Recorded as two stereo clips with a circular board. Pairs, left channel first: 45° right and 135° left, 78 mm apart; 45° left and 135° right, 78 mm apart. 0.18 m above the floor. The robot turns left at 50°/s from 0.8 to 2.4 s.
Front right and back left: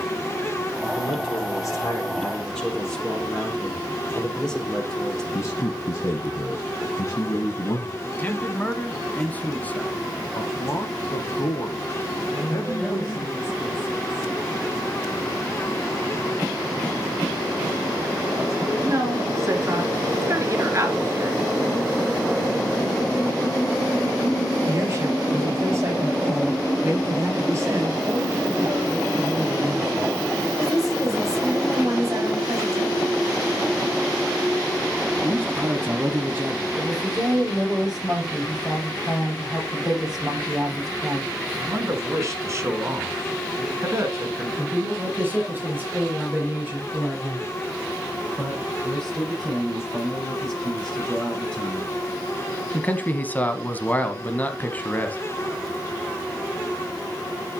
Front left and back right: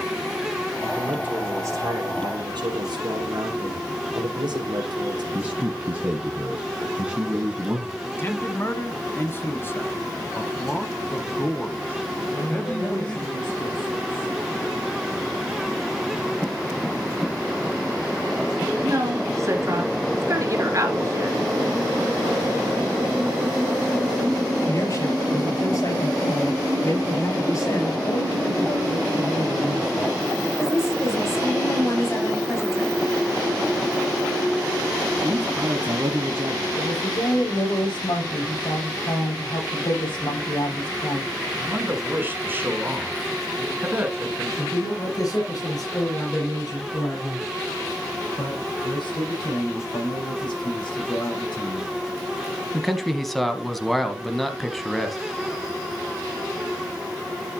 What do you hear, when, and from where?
0.9 s a man speaking: 55° right, 3.5 m; by 5.2 s 130° right, 3.5 m
5.3 s a man speaking: 70° right, 1.4 m
8.0 s a man speaking: 10° left, 1.4 m
10.3 s a man speaking: 20° right, 1.4 m
12.3 s a woman speaking: 35° left, 4 m
18.8 s a woman speaking: straight behind, 2.5 m
24.6 s a man speaking: 80° left, 4.5 m
30.6 s a woman speaking: 95° left, 4 m
35.2 s a man speaking: 175° left, 1.2 m
36.8 s a woman speaking: 50° left, 7.5 m
41.6 s a man speaking: 170° left, 2.5 m
44.6 s a man speaking: 75° left, 3.5 m
48.4 s a man speaking: 40° left, 8 m
52.7 s a man speaking: 40° right, 1.2 m